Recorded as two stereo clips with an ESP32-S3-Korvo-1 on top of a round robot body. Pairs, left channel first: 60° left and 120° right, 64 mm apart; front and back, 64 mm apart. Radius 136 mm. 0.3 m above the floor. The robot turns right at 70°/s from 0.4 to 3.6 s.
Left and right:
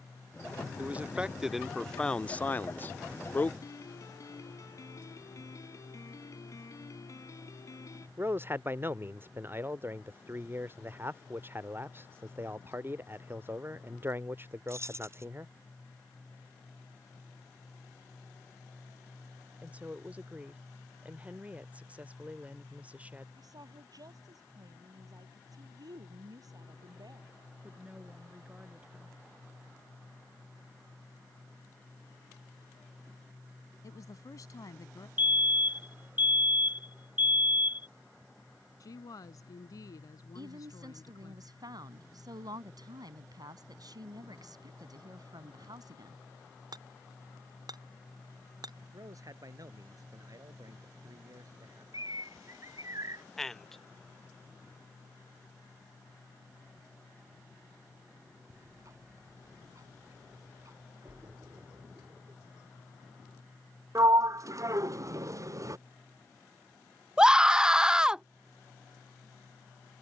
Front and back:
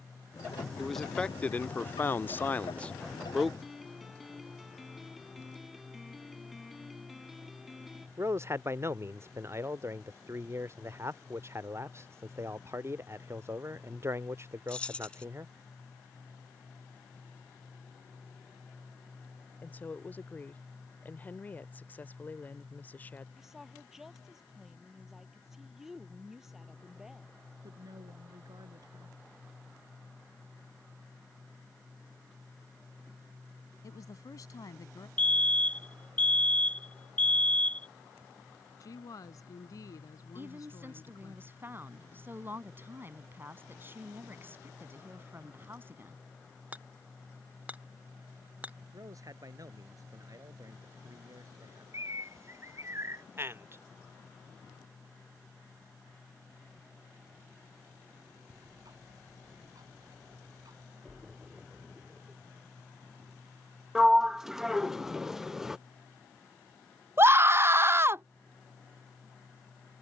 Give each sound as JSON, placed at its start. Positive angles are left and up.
{"t": 0.8, "sound": "a man speaking", "azimuth_deg": -95}
{"t": 3.6, "sound": "a piano", "azimuth_deg": 90}
{"t": 8.2, "sound": "a man speaking", "azimuth_deg": -160}
{"t": 14.7, "sound": "keys jangling", "azimuth_deg": -75}
{"t": 19.6, "sound": "a woman speaking", "azimuth_deg": -60}
{"t": 23.4, "sound": "a woman speaking", "azimuth_deg": -95}
{"t": 27.6, "sound": "a woman speaking", "azimuth_deg": 170}
{"t": 33.8, "sound": "a woman speaking", "azimuth_deg": 30}
{"t": 35.2, "sound": "a fire alarm", "azimuth_deg": -65}
{"t": 38.8, "sound": "a woman speaking", "azimuth_deg": 30}
{"t": 40.4, "sound": "a woman speaking", "azimuth_deg": -125}
{"t": 46.7, "sound": "hammering", "azimuth_deg": -115}
{"t": 48.9, "sound": "a man speaking", "azimuth_deg": -150}
{"t": 51.9, "sound": "a bird", "azimuth_deg": -140}
{"t": 53.4, "sound": "a man speaking", "azimuth_deg": 145}
{"t": 58.5, "sound": "ticking", "azimuth_deg": -155}
{"t": 61.0, "sound": "a splash", "azimuth_deg": -100}
{"t": 64.0, "sound": "a sliding door", "azimuth_deg": -100}
{"t": 67.2, "sound": "a scream", "azimuth_deg": 170}